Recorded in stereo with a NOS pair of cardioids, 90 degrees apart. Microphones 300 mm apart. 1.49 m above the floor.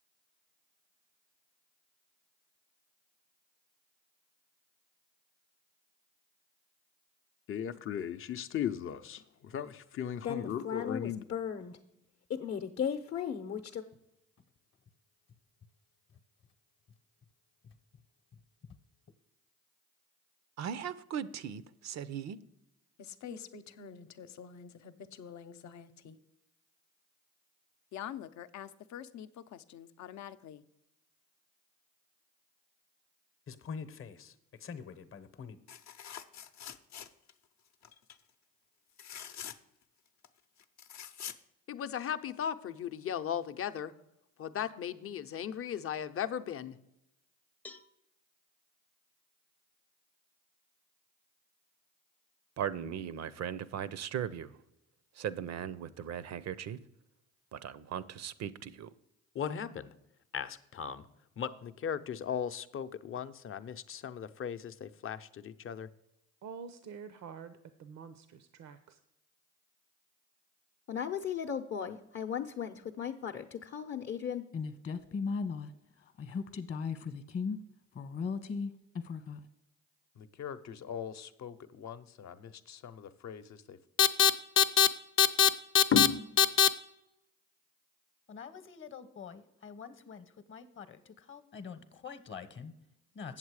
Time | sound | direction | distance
7.5 | a man speaking | 45° left | 0.5 m
10.2 | a woman speaking | 50° left | 0.7 m
13.9 | a cupboard door | 40° left | 0.9 m
20.6 | a woman speaking | 65° right | 0.5 m
23.0 | a woman speaking | 65° left | 0.8 m
27.9 | a woman speaking | 70° left | 0.6 m
33.5 | a man speaking | 45° left | 0.8 m
35.7 | tearing paper | 65° left | 0.7 m
41.7 | a woman speaking | 50° left | 0.6 m
47.6 | a cowbell | 5° left | 0.5 m
52.6 | a man speaking | 60° right | 0.6 m
59.4 | a man speaking | 45° left | 0.7 m
61.6 | a man speaking | 45° left | 0.6 m
66.4 | a woman speaking | 70° right | 0.6 m
70.9 | a woman speaking | 45° left | 0.6 m
74.5 | a woman speaking | 40° left | 1.0 m
80.2 | a man speaking | 65° left | 0.8 m
84.0 | an alarm | 45° left | 0.5 m
85.9 | knocking | 40° left | 0.7 m
88.3 | a woman speaking | 40° left | 0.9 m
91.5 | a man speaking | 40° left | 0.9 m